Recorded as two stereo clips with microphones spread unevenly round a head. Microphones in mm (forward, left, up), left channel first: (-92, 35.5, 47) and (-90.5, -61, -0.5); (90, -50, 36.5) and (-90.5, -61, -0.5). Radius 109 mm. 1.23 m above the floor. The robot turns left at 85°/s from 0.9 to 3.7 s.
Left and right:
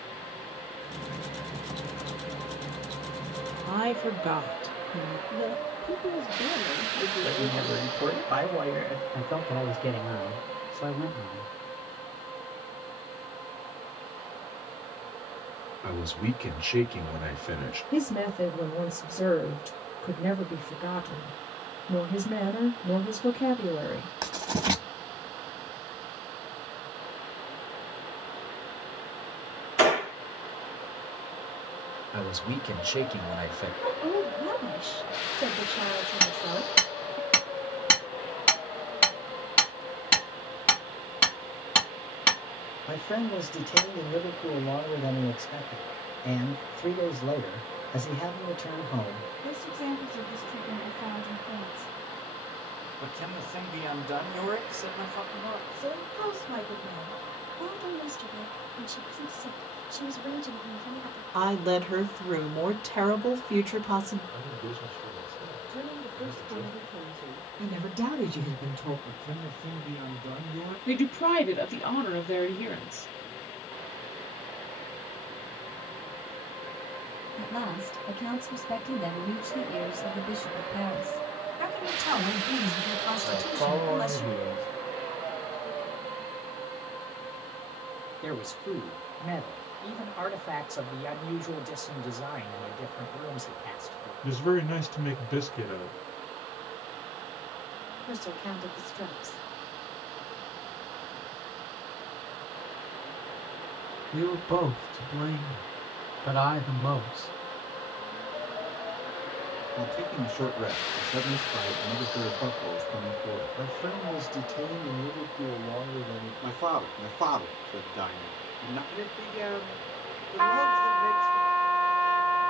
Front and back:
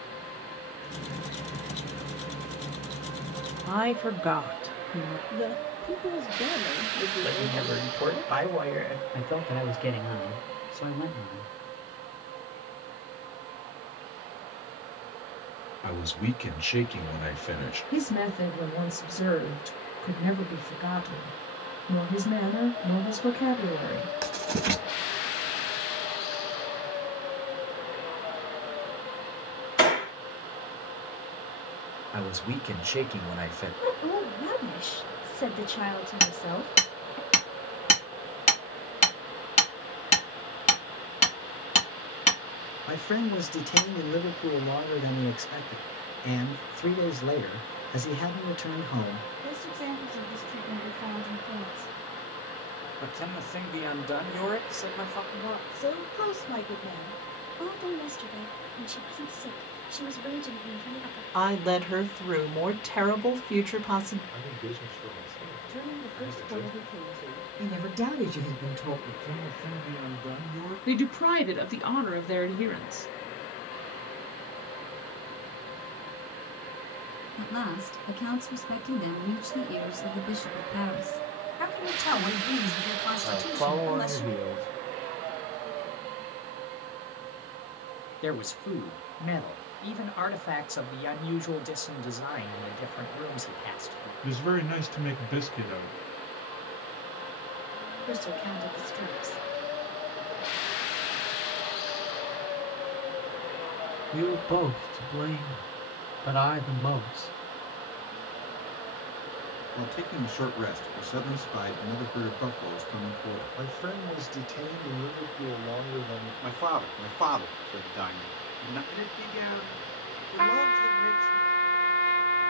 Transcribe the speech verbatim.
I forgot. The people's banner would be But you never important. I, wire, I felt that I was getting on, so I went on. I was weak and shaking when I finished. His method, when once observed, could never be forgotten, nor his manner, nor his vocabulary. I was weak and shaking when I finished. Oh, rubbish, said the child to herself. My friend was detained in Liverpool longer than we expected, and three days later, as he hadn't returned home... Most examples of this treatment were found in France. But can the thing be undone, Yorick? Said my father. So post, my good man. All day yesterday, when she wasn't sick, she was raging at me from the upper... I led her through more terrible future possibilities. I'm in business for myself. Turning the first point we came to... I never doubted you had been told. But can the thing be undone, Yorick? They deprive it of the honor of their adherents. At last, accounts respecting them reached the ears of the Bishop of Paris. How can you tell what agrees with your constitution follow unless on your you... heels. There was food, metal, even artifacts of the unusual distant design in the different rooms he passed through. It was very nice to make biscuit of. Crystal counted the stripes. We were both to blame, but I the most. While taking a short rest, the Southern spied another herd of buffaloes coming toward it. My friend was detained in Liverpool longer than he... My father, my father, said the dying man. And it began... The monkey makes...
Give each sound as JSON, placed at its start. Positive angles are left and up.
{"t": 3.7, "sound": "a woman speaking", "azimuth_deg": -95, "distance_m": 0.7}
{"t": 5.3, "sound": "a woman speaking", "azimuth_deg": -105, "distance_m": 2.0}
{"t": 7.2, "sound": "a man speaking", "azimuth_deg": -90, "distance_m": 1.6}
{"t": 9.1, "sound": "a man speaking", "azimuth_deg": -40, "distance_m": 1.2}
{"t": 15.8, "sound": "a man speaking", "azimuth_deg": -55, "distance_m": 1.3}
{"t": 17.9, "sound": "a woman speaking", "azimuth_deg": 30, "distance_m": 0.8}
{"t": 24.2, "sound": "writing", "azimuth_deg": -150, "distance_m": 0.7}
{"t": 29.8, "sound": "a gunshot", "azimuth_deg": -60, "distance_m": 1.5}
{"t": 32.1, "sound": "a man speaking", "azimuth_deg": -105, "distance_m": 0.8}
{"t": 33.8, "sound": "a woman speaking", "azimuth_deg": -45, "distance_m": 0.8}
{"t": 36.2, "sound": "hammering", "azimuth_deg": 40, "distance_m": 0.8}
{"t": 42.9, "sound": "a man speaking", "azimuth_deg": 20, "distance_m": 0.6}
{"t": 49.4, "sound": "a woman speaking", "azimuth_deg": -115, "distance_m": 1.2}
{"t": 53.0, "sound": "a man speaking", "azimuth_deg": -70, "distance_m": 1.2}
{"t": 55.3, "sound": "a woman speaking", "azimuth_deg": -50, "distance_m": 1.4}
{"t": 57.6, "sound": "a woman speaking", "azimuth_deg": -100, "distance_m": 1.0}
{"t": 61.3, "sound": "a woman speaking", "azimuth_deg": -90, "distance_m": 1.4}
{"t": 64.3, "sound": "a man speaking", "azimuth_deg": -95, "distance_m": 1.1}
{"t": 65.7, "sound": "a woman speaking", "azimuth_deg": -85, "distance_m": 1.0}
{"t": 67.6, "sound": "a woman speaking", "azimuth_deg": -105, "distance_m": 2.0}
{"t": 69.0, "sound": "a man speaking", "azimuth_deg": -110, "distance_m": 1.5}
{"t": 70.9, "sound": "a woman speaking", "azimuth_deg": 45, "distance_m": 0.8}
{"t": 77.4, "sound": "a woman speaking", "azimuth_deg": 20, "distance_m": 1.2}
{"t": 81.6, "sound": "a woman speaking", "azimuth_deg": -70, "distance_m": 2.5}
{"t": 83.2, "sound": "a man speaking", "azimuth_deg": -100, "distance_m": 0.9}
{"t": 88.2, "sound": "a man speaking", "azimuth_deg": -10, "distance_m": 0.6}
{"t": 94.2, "sound": "a man speaking", "azimuth_deg": 50, "distance_m": 0.7}
{"t": 98.1, "sound": "a woman speaking", "azimuth_deg": -40, "distance_m": 1.2}
{"t": 104.1, "sound": "a woman speaking", "azimuth_deg": -75, "distance_m": 2.5}
{"t": 109.8, "sound": "a man speaking", "azimuth_deg": -5, "distance_m": 0.8}
{"t": 113.6, "sound": "a man speaking", "azimuth_deg": -90, "distance_m": 2.0}
{"t": 116.4, "sound": "a man speaking", "azimuth_deg": -90, "distance_m": 1.7}
{"t": 118.9, "sound": "a woman speaking", "azimuth_deg": -25, "distance_m": 1.0}
{"t": 120.4, "sound": "a trumpet", "azimuth_deg": -65, "distance_m": 2.0}